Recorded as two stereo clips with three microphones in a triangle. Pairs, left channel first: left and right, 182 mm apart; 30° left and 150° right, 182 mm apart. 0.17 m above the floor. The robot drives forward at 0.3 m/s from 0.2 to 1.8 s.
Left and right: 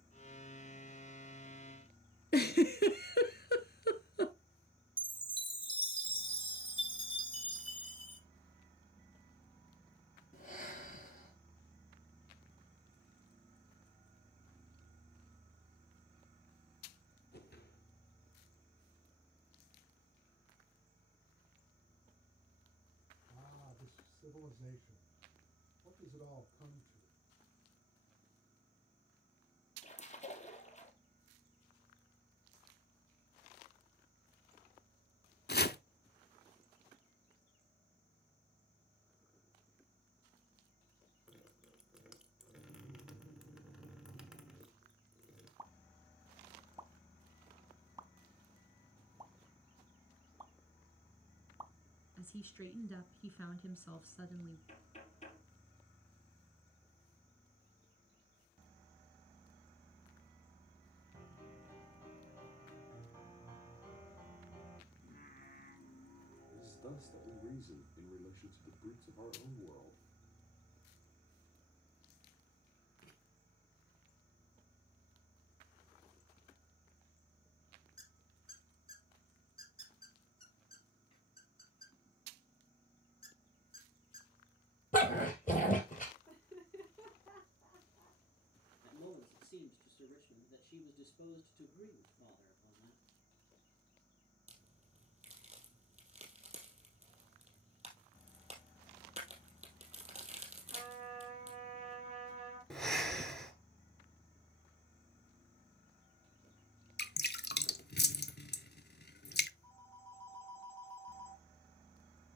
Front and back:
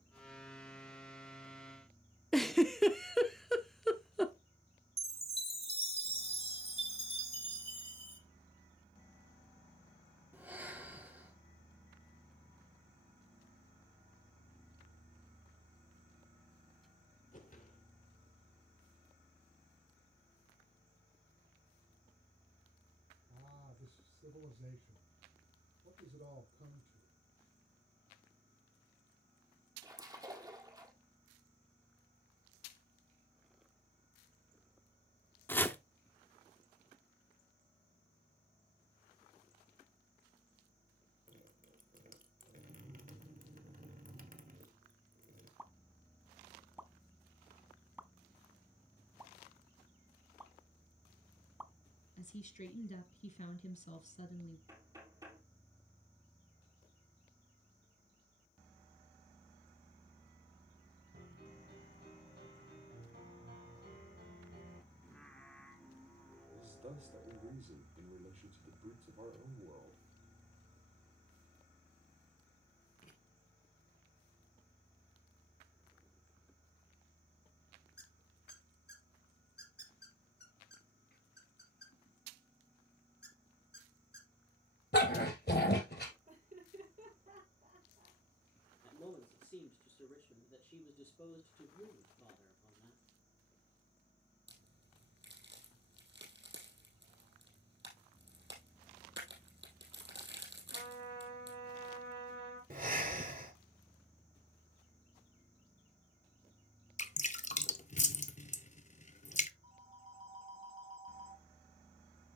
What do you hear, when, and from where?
2.3 s a giggle: 120° left, 0.6 m
5.0 s a chime: 55° left, 1.4 m
10.3 s breathing: 130° left, 3 m
17.3 s a whoosh: 70° left, 1.1 m
23.3 s a man speaking: 160° right, 5.5 m
29.8 s a splash: 140° left, 1.4 m
35.5 s chopping: 105° left, 0.5 m
41.3 s dripping: 175° right, 1.4 m
45.6 s a pop: 100° right, 0.9 m
52.2 s a woman speaking: 20° left, 1.6 m
54.7 s knocking: 140° left, 3 m
61.1 s a piano: 165° right, 7 m
65.0 s singing: 115° left, 2.5 m
66.5 s a man speaking: 160° left, 4.5 m
73.0 s writing: 65° left, 3 m
78.0 s a squeak: 35° left, 2 m
84.9 s a dog barking: 50° left, 1.8 m
86.3 s laughter: 170° left, 4.5 m
88.8 s a man speaking: 105° left, 3 m
94.5 s a crack: 145° right, 3 m
100.7 s a trumpet: 50° left, 4.5 m
102.7 s breathing: straight behind, 1.6 m
107.0 s dripping: 75° left, 0.5 m
109.6 s a phone ringing: 170° left, 4 m